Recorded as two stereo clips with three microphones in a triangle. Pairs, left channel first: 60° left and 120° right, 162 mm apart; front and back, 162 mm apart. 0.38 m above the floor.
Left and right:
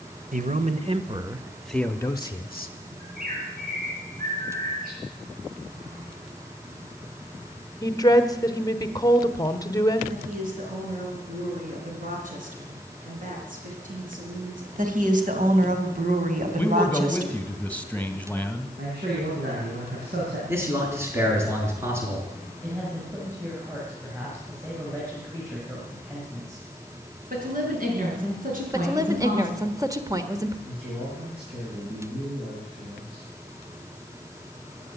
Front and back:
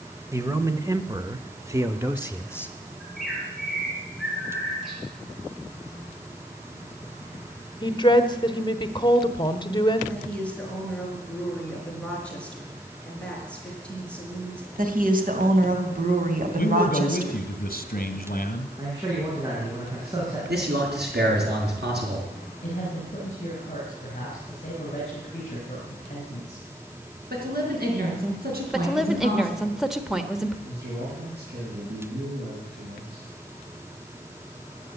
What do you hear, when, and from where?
0.3 s a man speaking: 115° right, 1.3 m; by 2.8 s 100° left, 1.3 m
3.0 s a bird: 90° right, 8 m
7.8 s a woman speaking: 20° left, 1.1 m
10.1 s a woman speaking: 85° right, 5 m
14.8 s a woman speaking: 150° right, 2.5 m
16.6 s a man speaking: 20° right, 1.8 m
18.8 s a man speaking: 115° right, 4.5 m
20.5 s a man speaking: 165° left, 6 m
22.6 s a man speaking: 50° right, 5.5 m
27.3 s a woman speaking: 155° right, 5.5 m
28.7 s a woman speaking: 95° right, 1.3 m
30.6 s a man speaking: straight behind, 5 m